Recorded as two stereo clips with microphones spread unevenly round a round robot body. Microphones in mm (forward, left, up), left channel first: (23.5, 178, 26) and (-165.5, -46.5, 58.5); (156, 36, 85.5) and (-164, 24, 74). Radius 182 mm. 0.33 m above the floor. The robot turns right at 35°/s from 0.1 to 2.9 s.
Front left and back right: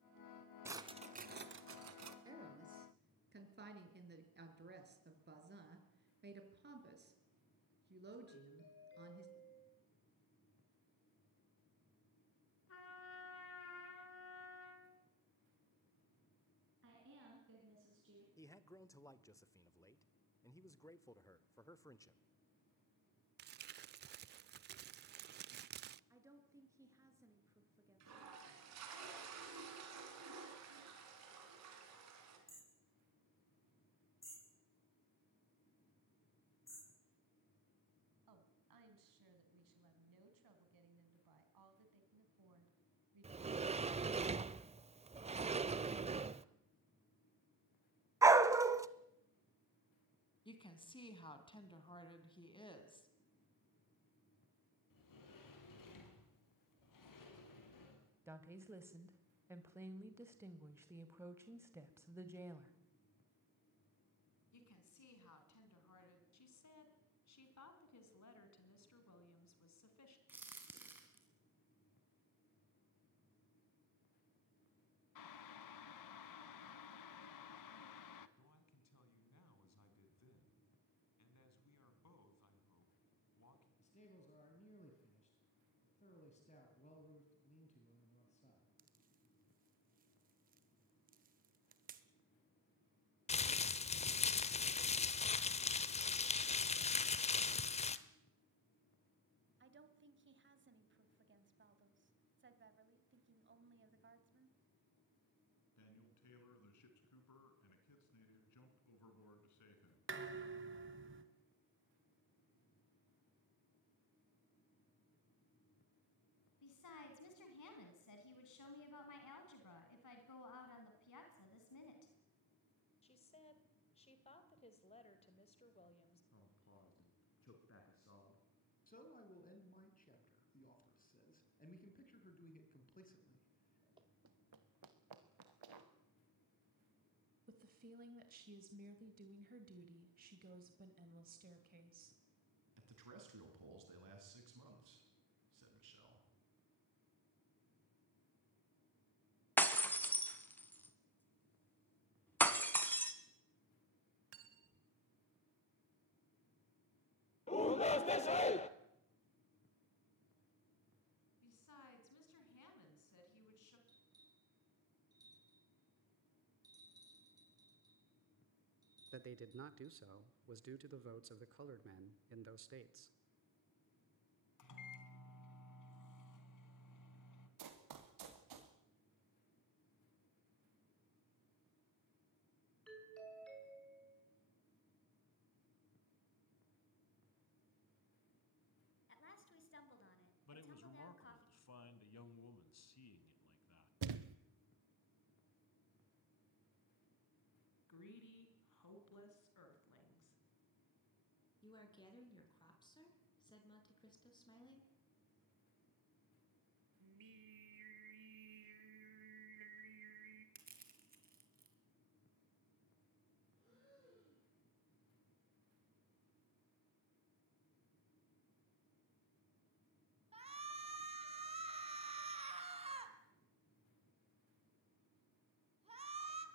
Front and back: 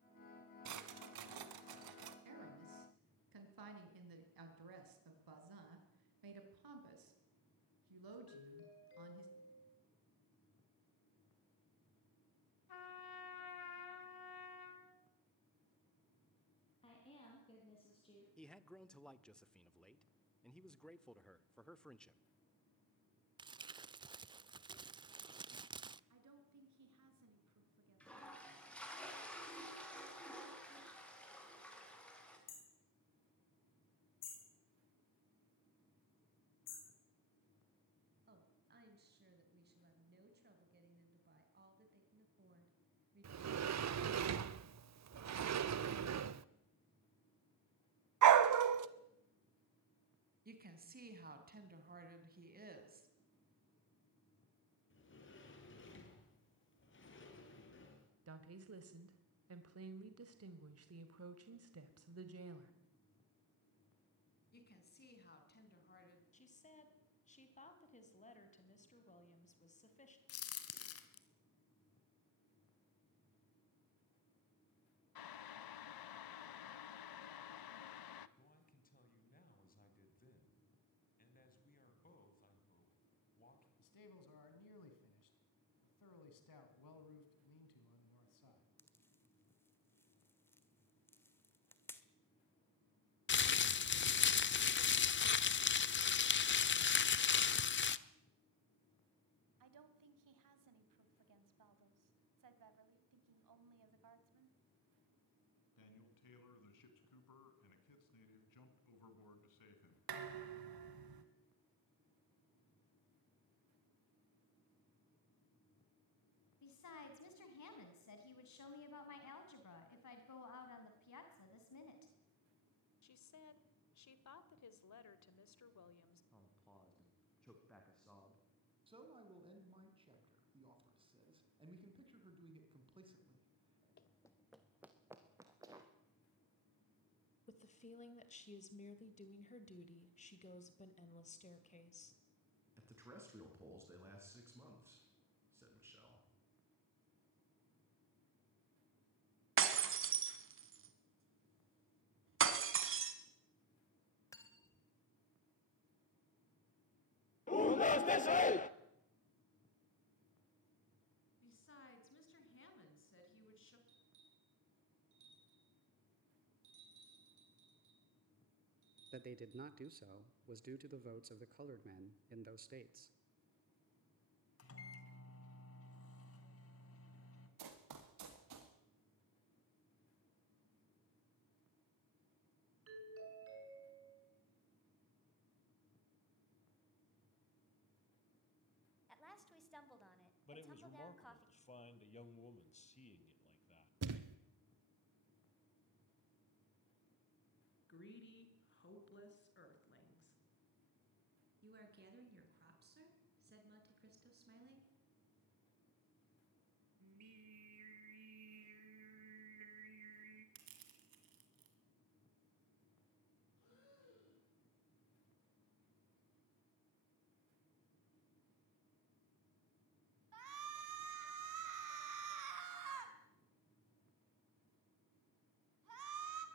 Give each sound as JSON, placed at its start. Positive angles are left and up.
{"t": 0.7, "sound": "a drawer", "azimuth_deg": 145, "distance_m": 1.9}
{"t": 2.2, "sound": "a woman speaking", "azimuth_deg": 150, "distance_m": 5.0}
{"t": 8.3, "sound": "a doorbell", "azimuth_deg": -5, "distance_m": 6.5}
{"t": 12.7, "sound": "a trumpet", "azimuth_deg": 0, "distance_m": 3.0}
{"t": 16.8, "sound": "a woman speaking", "azimuth_deg": -70, "distance_m": 4.0}
{"t": 18.4, "sound": "a man speaking", "azimuth_deg": 90, "distance_m": 1.2}
{"t": 23.4, "sound": "crumpling", "azimuth_deg": -125, "distance_m": 0.5}
{"t": 26.1, "sound": "a woman speaking", "azimuth_deg": 150, "distance_m": 5.0}
{"t": 28.0, "sound": "a toilet flushing", "azimuth_deg": -85, "distance_m": 4.0}
{"t": 32.5, "sound": "hammering", "azimuth_deg": -30, "distance_m": 8.0}
{"t": 38.3, "sound": "a woman speaking", "azimuth_deg": -120, "distance_m": 3.0}
{"t": 43.2, "sound": "a sliding door", "azimuth_deg": 160, "distance_m": 1.0}
{"t": 48.2, "sound": "a dog barking", "azimuth_deg": 150, "distance_m": 1.3}
{"t": 50.5, "sound": "a woman speaking", "azimuth_deg": 120, "distance_m": 3.0}
{"t": 54.9, "sound": "a sliding door", "azimuth_deg": 55, "distance_m": 3.5}
{"t": 58.3, "sound": "a woman speaking", "azimuth_deg": 145, "distance_m": 2.0}
{"t": 64.5, "sound": "a woman speaking", "azimuth_deg": 60, "distance_m": 5.0}
{"t": 66.3, "sound": "a woman speaking", "azimuth_deg": 70, "distance_m": 4.0}
{"t": 70.3, "sound": "a crack", "azimuth_deg": -45, "distance_m": 2.0}
{"t": 75.2, "sound": "boiling", "azimuth_deg": 25, "distance_m": 1.0}
{"t": 78.4, "sound": "a man speaking", "azimuth_deg": 65, "distance_m": 4.0}
{"t": 83.8, "sound": "a man speaking", "azimuth_deg": -20, "distance_m": 3.0}
{"t": 88.8, "sound": "a pop", "azimuth_deg": -80, "distance_m": 1.5}
{"t": 93.3, "sound": "crumpling", "azimuth_deg": 15, "distance_m": 1.0}
{"t": 99.6, "sound": "a woman speaking", "azimuth_deg": 180, "distance_m": 3.0}
{"t": 105.8, "sound": "a man speaking", "azimuth_deg": 20, "distance_m": 4.0}
{"t": 110.1, "sound": "dishes clattering", "azimuth_deg": 180, "distance_m": 2.5}
{"t": 116.6, "sound": "a woman speaking", "azimuth_deg": 35, "distance_m": 3.0}
{"t": 123.0, "sound": "a woman speaking", "azimuth_deg": -10, "distance_m": 2.0}
{"t": 126.3, "sound": "a man speaking", "azimuth_deg": 90, "distance_m": 3.5}
{"t": 128.9, "sound": "a man speaking", "azimuth_deg": 110, "distance_m": 5.0}
{"t": 134.0, "sound": "running footsteps", "azimuth_deg": -55, "distance_m": 0.5}
{"t": 137.5, "sound": "a woman speaking", "azimuth_deg": -65, "distance_m": 2.0}
{"t": 142.8, "sound": "a man speaking", "azimuth_deg": -95, "distance_m": 6.0}
{"t": 149.6, "sound": "breaking glass", "azimuth_deg": 130, "distance_m": 2.5}
{"t": 154.3, "sound": "cutlery clinking", "azimuth_deg": -80, "distance_m": 1.7}
{"t": 157.5, "sound": "a shout", "azimuth_deg": 45, "distance_m": 1.0}
{"t": 161.4, "sound": "a woman speaking", "azimuth_deg": 55, "distance_m": 5.0}
{"t": 163.9, "sound": "a bell", "azimuth_deg": 150, "distance_m": 8.0}
{"t": 169.1, "sound": "a man speaking", "azimuth_deg": -140, "distance_m": 1.0}
{"t": 174.6, "sound": "a microwave", "azimuth_deg": 50, "distance_m": 3.0}
{"t": 177.6, "sound": "running footsteps", "azimuth_deg": -145, "distance_m": 3.5}
{"t": 182.9, "sound": "a doorbell", "azimuth_deg": 135, "distance_m": 6.0}
{"t": 189.1, "sound": "a woman speaking", "azimuth_deg": 90, "distance_m": 3.5}
{"t": 190.5, "sound": "a man speaking", "azimuth_deg": 70, "distance_m": 2.0}
{"t": 194.0, "sound": "a thud", "azimuth_deg": -130, "distance_m": 1.3}
{"t": 197.9, "sound": "a woman speaking", "azimuth_deg": 60, "distance_m": 5.0}
{"t": 201.6, "sound": "a woman speaking", "azimuth_deg": 125, "distance_m": 5.5}
{"t": 207.0, "sound": "singing", "azimuth_deg": -135, "distance_m": 3.5}
{"t": 210.6, "sound": "crushing", "azimuth_deg": 170, "distance_m": 3.5}
{"t": 213.6, "sound": "breathing", "azimuth_deg": -25, "distance_m": 7.5}
{"t": 220.3, "sound": "a shout", "azimuth_deg": 160, "distance_m": 4.5}